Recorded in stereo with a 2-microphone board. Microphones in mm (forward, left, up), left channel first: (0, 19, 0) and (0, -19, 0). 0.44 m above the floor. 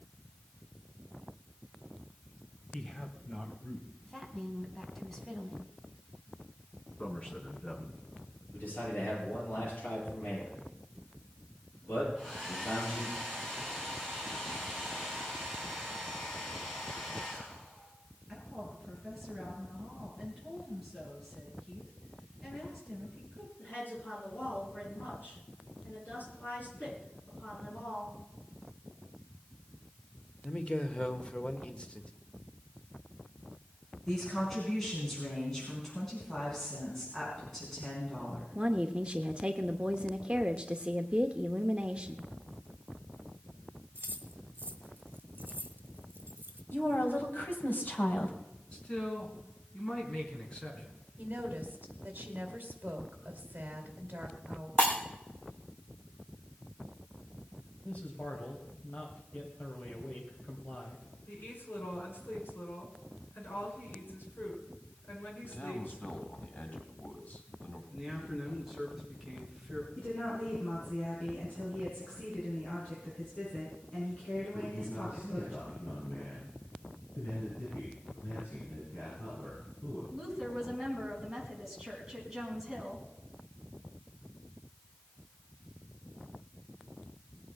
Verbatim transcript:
He hath not root. Fat Man went back to his fiddling. Somerset and Devon. We decided to have one last try for mayor. But sometimes you... I called the professor out in the hall and told him so, said Keith, and asked him if he could. The heads upon the wall bring much, and the dust lies thick upon them all. Let me go home for one instant. These contributions range from twenty-five cents up to ten dollars. One evening she had taken the boys in a carriage to see a big illumination. You are a little Christmas child. Still, you might make an exception. He noticed that she never spoke of sad and dark hours. Missus Bartle, not yet thoroughly awake, complied. He eats little and sleeps little, and all he eats is fruit. And when he sleeps... The town was built on the edge of the woods. In the afternoon, the service became fearful. He did not leave Maudesley Abbey until he had succeeded in the object of his visit, and he carried away in his pocketbook. Luther was a member of the Methodist Church at Jones Hill.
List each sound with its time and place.
2.7 s a man speaking: 15° left (ahead or behind), 2.5 m
4.0 s a woman speaking: 5° left (ahead or behind), 2.5 m
7.0 s a man speaking: 40° left (ahead or behind), 5 m
8.5 s a man speaking: 45° left (ahead or behind), 10 m
12.1 s a hair dryer: centre (ahead or behind), 6 m
18.3 s a woman speaking: centre (ahead or behind), 7 m
23.6 s a woman speaking: 60° left (ahead or behind), 9.5 m
30.4 s a man speaking: 30° left (ahead or behind), 1.3 m
34.1 s a woman speaking: 10° left (ahead or behind), 5 m
38.5 s a woman speaking: 25° right (ahead or behind), 0.9 m
44.0 s keys jangling: 65° right (ahead or behind), 1.2 m
46.7 s a woman speaking: 60° left (ahead or behind), 2.5 m
48.7 s a man speaking: 25° left (ahead or behind), 4 m
51.2 s a woman speaking: 45° right (ahead or behind), 2 m
54.8 s breaking glass: 30° left (ahead or behind), 3.5 m
57.8 s a man speaking: 45° left (ahead or behind), 3 m
61.3 s a woman speaking: 65° left (ahead or behind), 5.5 m
65.4 s a man speaking: 45° left (ahead or behind), 2 m
67.9 s a man speaking: 5° right (ahead or behind), 4 m
70.0 s a woman speaking: 30° left (ahead or behind), 6 m
74.5 s a man speaking: 65° left (ahead or behind), 8.5 m
80.1 s a woman speaking: 10° right (ahead or behind), 4 m